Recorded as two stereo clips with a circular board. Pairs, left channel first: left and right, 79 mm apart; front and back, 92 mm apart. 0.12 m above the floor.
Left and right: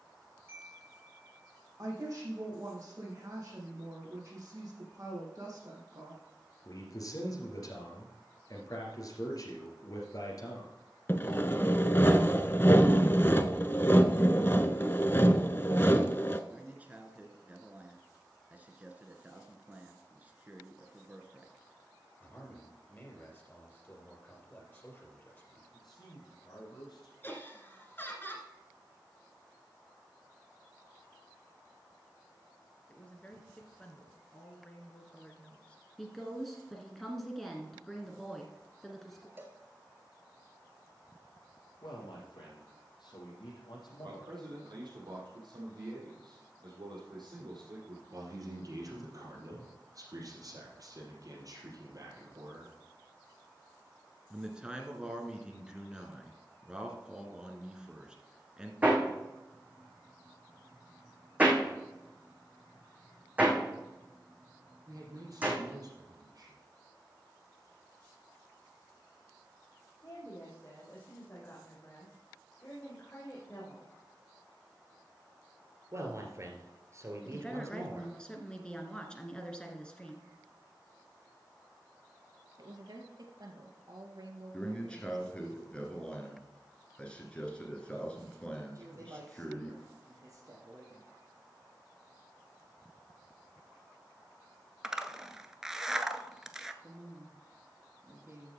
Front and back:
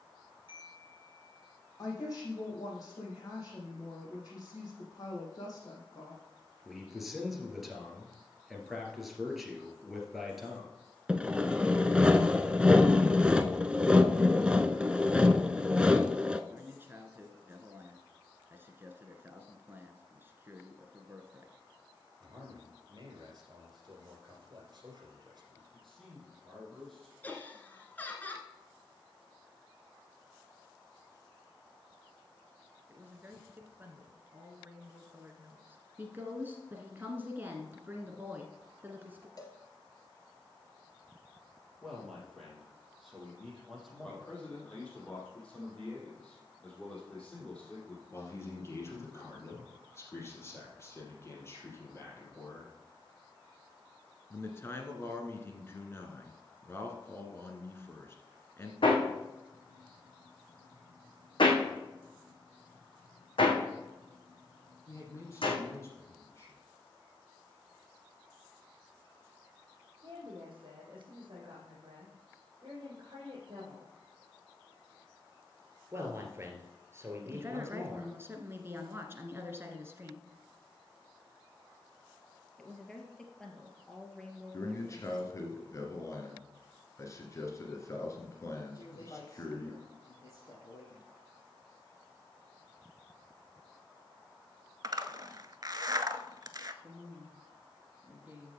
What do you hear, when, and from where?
0.5 s a chime: 35° right, 6 m
1.8 s a woman speaking: 45° right, 5 m
6.7 s a man speaking: 90° left, 2.5 m
11.1 s sawing: 115° left, 0.5 m
16.5 s a man speaking: 140° right, 1.3 m
22.2 s a man speaking: 145° left, 3.5 m
25.7 s a man speaking: 90° left, 5 m
27.2 s laughter: 55° left, 1.8 m
32.9 s a woman speaking: 145° left, 1.4 m
36.0 s a woman speaking: 175° left, 1.3 m
39.4 s a cowbell: 35° right, 1.2 m
41.8 s a man speaking: 90° left, 3.5 m
44.0 s a man speaking: 75° right, 3.5 m
48.1 s a man speaking: 55° right, 3.5 m
54.3 s a man speaking: 25° right, 1.5 m
58.8 s hammering: 20° right, 2.5 m
64.9 s a man speaking: 55° right, 4.5 m
70.0 s a woman speaking: 140° left, 3.5 m
75.9 s a man speaking: 125° right, 2 m
77.2 s a woman speaking: 155° left, 1.2 m
82.6 s a woman speaking: 80° right, 2 m
84.5 s a man speaking: 20° left, 2 m
88.8 s a man speaking: 45° right, 3 m
94.8 s a zipper: 170° right, 0.6 m
96.8 s a woman speaking: 125° right, 2.0 m